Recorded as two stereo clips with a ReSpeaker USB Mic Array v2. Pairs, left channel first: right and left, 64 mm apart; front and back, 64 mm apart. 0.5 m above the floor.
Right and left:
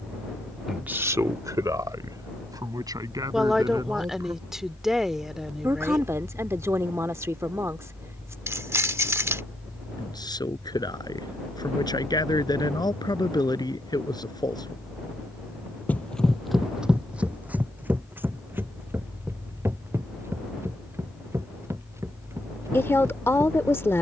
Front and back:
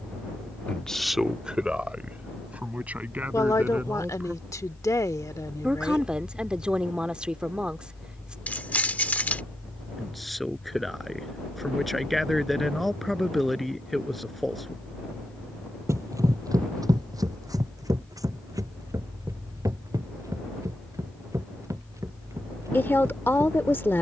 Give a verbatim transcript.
And so could I. From which I gathered Well, I that don't want any today, at any Her rate. convent and adjoining monastery for monks. And so could I. From which I gathered that in all probability it was a false one. It held all that was left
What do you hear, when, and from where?
0.7 s a man speaking: 15° left; by 4.3 s 115° left
3.3 s a woman speaking: 10° left
5.6 s a woman speaking: 110° left
8.5 s keys jangling: 60° left
10.0 s a man speaking: 90° right
15.9 s running footsteps: 150° right; by 23.7 s 135° left
22.7 s a woman speaking: 50° right